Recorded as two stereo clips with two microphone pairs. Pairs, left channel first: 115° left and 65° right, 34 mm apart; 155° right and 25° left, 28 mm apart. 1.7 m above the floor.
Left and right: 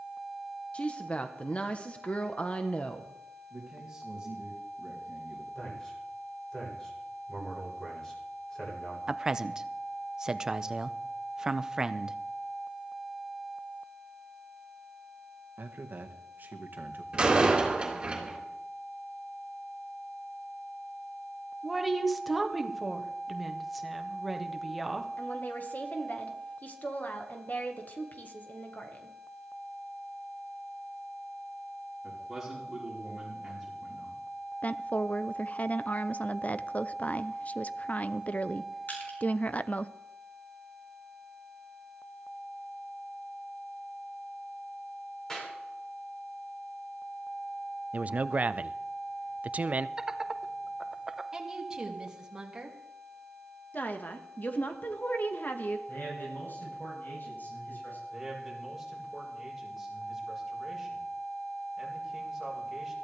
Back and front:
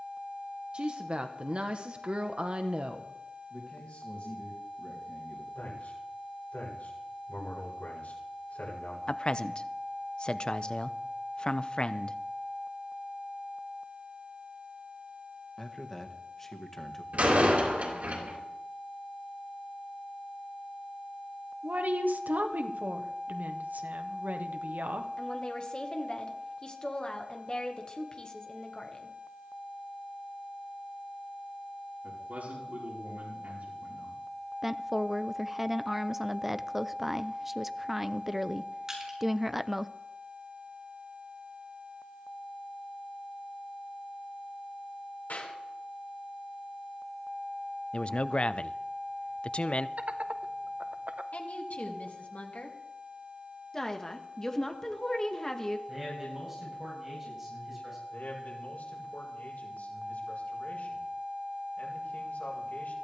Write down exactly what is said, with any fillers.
She's about the nicest girl I know. The case was either rectangular. Thanks. Thanks, murmured old Grannis, setting down. A present, said Trysdale, from a friend. After that, she returned to her. What are you stopping for? Demanded Sam, ready to be off. And when they were safe in bed, he stole out and buried the two pieces in the garden. A pleasant little woman, answered my aunt. Bent forward with her head and arms on the bed close by, she was crying bitterly, doing her utmost. There was no gravity. The two men... And you too, Missus Munger. Diva, you've not been hoarding, have you? They have been most important agents in his rest- They have been most important agents in his restoration, and the king's obligation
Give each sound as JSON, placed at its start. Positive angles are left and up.
{"t": 0.7, "sound": "a woman speaking", "azimuth_deg": 70, "distance_m": 1.0}
{"t": 3.5, "sound": "a man speaking", "azimuth_deg": -130, "distance_m": 3.0}
{"t": 5.5, "sound": "a man speaking", "azimuth_deg": -170, "distance_m": 8.0}
{"t": 9.1, "sound": "a man speaking", "azimuth_deg": -125, "distance_m": 0.7}
{"t": 15.6, "sound": "a man speaking", "azimuth_deg": -80, "distance_m": 1.6}
{"t": 17.1, "sound": "a door slam", "azimuth_deg": -5, "distance_m": 3.5}
{"t": 21.6, "sound": "a woman speaking", "azimuth_deg": 25, "distance_m": 1.3}
{"t": 25.2, "sound": "a woman speaking", "azimuth_deg": 145, "distance_m": 1.7}
{"t": 32.0, "sound": "a man speaking", "azimuth_deg": 30, "distance_m": 4.5}
{"t": 34.6, "sound": "a woman speaking", "azimuth_deg": 110, "distance_m": 0.6}
{"t": 38.9, "sound": "crushing", "azimuth_deg": 95, "distance_m": 4.5}
{"t": 45.3, "sound": "a clap", "azimuth_deg": -170, "distance_m": 6.5}
{"t": 47.9, "sound": "a man speaking", "azimuth_deg": -110, "distance_m": 0.5}
{"t": 50.0, "sound": "laughter", "azimuth_deg": 5, "distance_m": 1.0}
{"t": 51.3, "sound": "a woman speaking", "azimuth_deg": -135, "distance_m": 2.5}
{"t": 53.7, "sound": "a woman speaking", "azimuth_deg": 135, "distance_m": 1.6}
{"t": 55.9, "sound": "a man speaking", "azimuth_deg": 105, "distance_m": 9.5}
{"t": 58.1, "sound": "a man speaking", "azimuth_deg": -150, "distance_m": 7.5}